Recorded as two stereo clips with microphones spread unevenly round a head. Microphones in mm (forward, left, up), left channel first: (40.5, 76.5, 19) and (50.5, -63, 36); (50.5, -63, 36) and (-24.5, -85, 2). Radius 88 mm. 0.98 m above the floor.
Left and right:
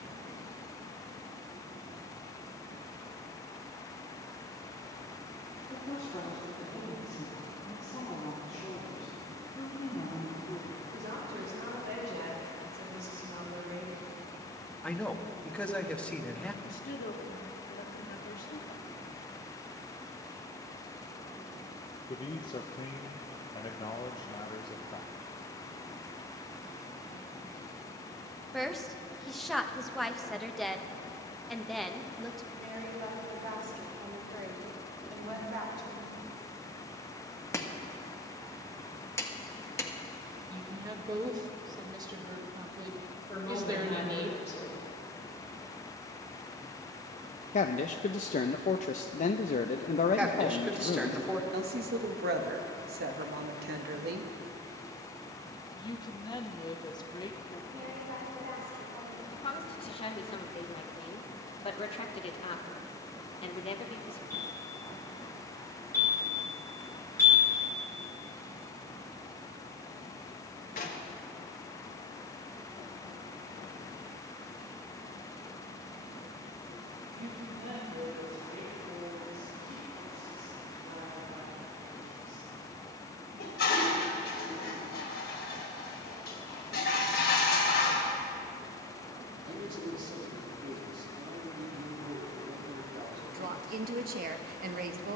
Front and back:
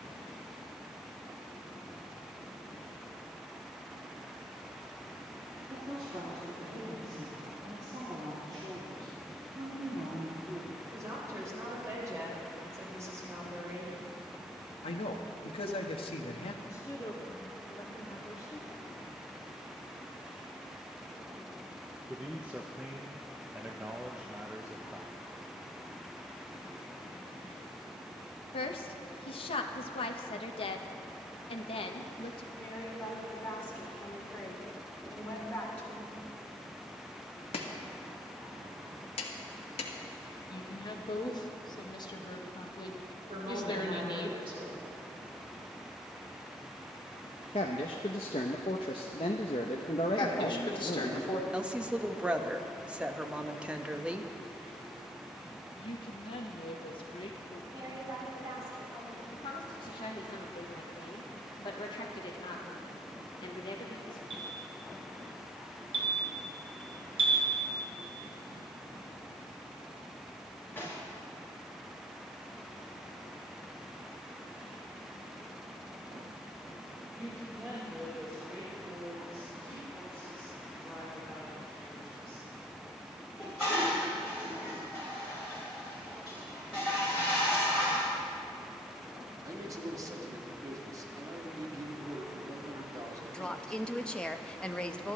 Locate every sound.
5.6 s a woman speaking: 160° left, 2.5 m
10.9 s a woman speaking: 110° right, 4 m
14.8 s a man speaking: 15° left, 1.3 m
16.6 s a woman speaking: 90° left, 1.9 m
22.1 s a man speaking: 140° left, 0.5 m
28.5 s a woman speaking: 10° left, 1.2 m
32.6 s a woman speaking: 55° right, 3 m
35.0 s knocking: 145° left, 3 m
37.5 s chopping: 25° left, 1.6 m
40.5 s a woman speaking: 25° right, 1.7 m
43.3 s a woman speaking: 170° left, 4 m
47.5 s a man speaking: 65° left, 0.6 m
50.2 s a man speaking: 5° right, 2.5 m
51.5 s a woman speaking: 95° right, 1.3 m
55.8 s a woman speaking: 50° left, 1.0 m
57.7 s a woman speaking: 125° right, 6.5 m
59.3 s a woman speaking: 70° left, 1.1 m
64.3 s a bell: 175° left, 4 m
70.8 s knocking: 100° left, 1.7 m
77.1 s a woman speaking: 90° right, 4 m
83.4 s dishes clattering: 110° left, 3 m
89.4 s a man speaking: 130° right, 2.5 m
93.2 s a woman speaking: 70° right, 1.1 m